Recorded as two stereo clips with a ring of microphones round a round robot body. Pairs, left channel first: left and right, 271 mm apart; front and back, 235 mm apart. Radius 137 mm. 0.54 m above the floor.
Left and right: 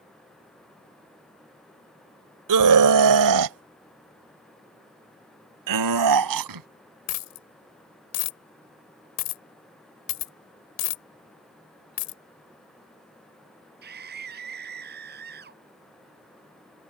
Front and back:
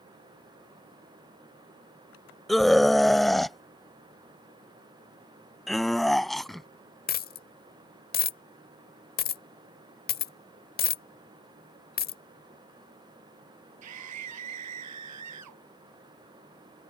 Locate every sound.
2.5 s a scream: 90° right
7.1 s a dropped coin: 55° left
13.8 s a scream: 145° right